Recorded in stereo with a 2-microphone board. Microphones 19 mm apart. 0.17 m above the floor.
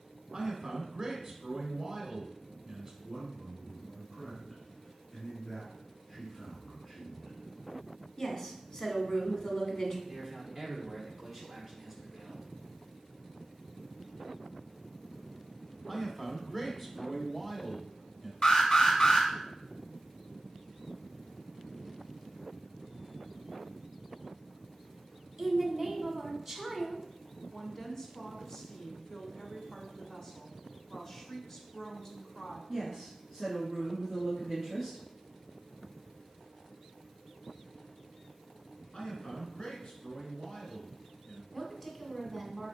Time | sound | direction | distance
0.3 | a man speaking | 20° right (ahead or behind) | 1.0 m
3.0 | a man speaking | 20° left (ahead or behind) | 1.4 m
8.2 | a woman speaking | 35° left (ahead or behind) | 1.2 m
10.1 | a man speaking | 5° right (ahead or behind) | 1.9 m
15.9 | a man speaking | 10° left (ahead or behind) | 1.0 m
18.4 | an alarm | 45° left (ahead or behind) | 1.0 m
25.4 | a woman speaking | 10° right (ahead or behind) | 1.2 m
27.5 | a woman speaking | 30° left (ahead or behind) | 1.2 m
32.7 | a woman speaking | 15° left (ahead or behind) | 2.0 m
38.9 | a man speaking | 55° left (ahead or behind) | 1.6 m
41.5 | a woman speaking | 10° left (ahead or behind) | 1.3 m